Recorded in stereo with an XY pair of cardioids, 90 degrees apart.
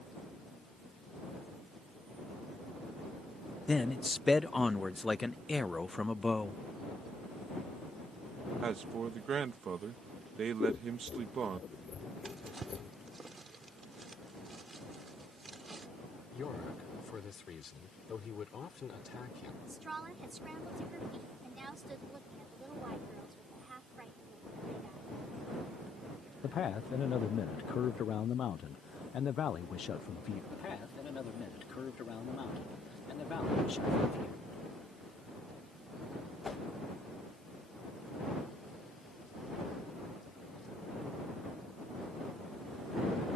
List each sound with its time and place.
3.7 s a man speaking: 20° left
8.6 s a man speaking: 60° right
10.6 s scissors: 50° left
12.2 s a drawer: 50° right
16.3 s a man speaking: 55° left
19.6 s a woman speaking: 40° right
26.4 s a man speaking: 65° left
30.5 s a man speaking: 60° left
36.4 s a whoosh: 40° left